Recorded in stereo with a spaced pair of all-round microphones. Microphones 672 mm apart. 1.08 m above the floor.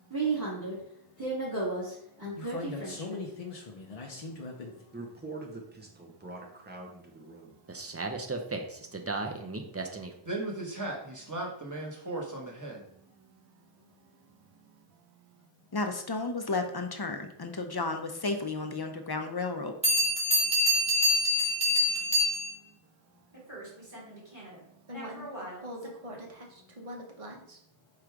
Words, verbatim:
three hundred Tirnagowas and You thirty find out so many things for me that I seem to have been... The report of the pistol brought a crowd into the room. The saddest of fates is to die and meet destiny. Then with his hat, he slapped the man's horse on the head. Not a stone was left unturned until John was safely on the Underground Railroad. At first, we sent them to Canada. Then after a while, pulled the cord attached to one of the blinds.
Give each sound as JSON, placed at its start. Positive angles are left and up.
{"t": 0.1, "sound": "a woman speaking", "side_deg": -25, "distance_m": 2.5}
{"t": 2.4, "sound": "a man speaking", "side_deg": 60, "distance_m": 0.7}
{"t": 4.9, "sound": "a man speaking", "side_deg": -15, "distance_m": 0.8}
{"t": 7.7, "sound": "a man speaking", "side_deg": -25, "distance_m": 0.5}
{"t": 10.2, "sound": "a man speaking", "side_deg": -25, "distance_m": 1.0}
{"t": 15.7, "sound": "a woman speaking", "side_deg": 40, "distance_m": 0.5}
{"t": 19.8, "sound": "a bell", "side_deg": -10, "distance_m": 1.7}
{"t": 23.3, "sound": "a woman speaking", "side_deg": -25, "distance_m": 3.0}
{"t": 24.9, "sound": "a woman speaking", "side_deg": -55, "distance_m": 1.1}